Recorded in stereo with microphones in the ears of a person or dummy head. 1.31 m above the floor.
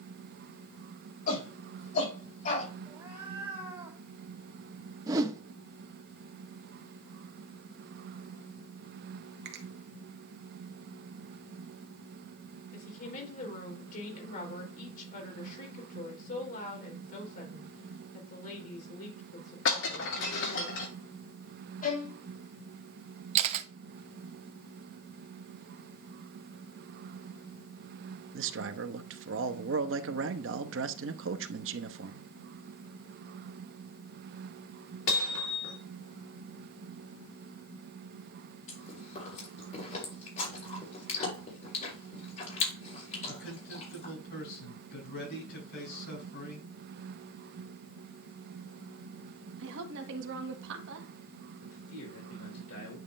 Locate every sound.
1.3 s a shout: 45° left (ahead or behind), 3.5 m; by 2.7 s 40° left (ahead or behind), 4.5 m
2.9 s a cat meowing: 25° right (ahead or behind), 1.9 m
5.1 s a whoosh: 20° right (ahead or behind), 0.8 m
9.4 s a finger snap: 60° right (ahead or behind), 1.0 m
12.7 s a woman speaking: 45° left (ahead or behind), 3.5 m
19.6 s breaking glass: 65° left (ahead or behind), 6.5 m
21.8 s a violin: 40° left (ahead or behind), 1.2 m
23.4 s a camera shutter: 35° right (ahead or behind), 0.6 m
28.3 s a man speaking: 65° right (ahead or behind), 0.9 m
35.1 s hammering: 65° left (ahead or behind), 3.5 m
38.7 s chewing: 40° left (ahead or behind), 4.5 m
43.3 s a man speaking: 55° left (ahead or behind), 6 m
49.6 s a woman speaking: 65° right (ahead or behind), 1.5 m
51.6 s a man speaking: 80° left, 3 m